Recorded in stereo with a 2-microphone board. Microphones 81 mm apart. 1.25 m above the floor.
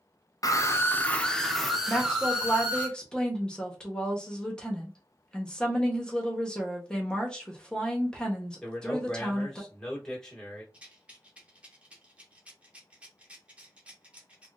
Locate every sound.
0.4 s a scream: 50° left (ahead or behind), 0.6 m; by 2.9 s 20° right (ahead or behind), 1.4 m
1.9 s a woman speaking: 10° left (ahead or behind), 1.1 m
8.6 s a man speaking: 10° left (ahead or behind), 1.4 m
10.7 s a rattle: 15° right (ahead or behind), 1.0 m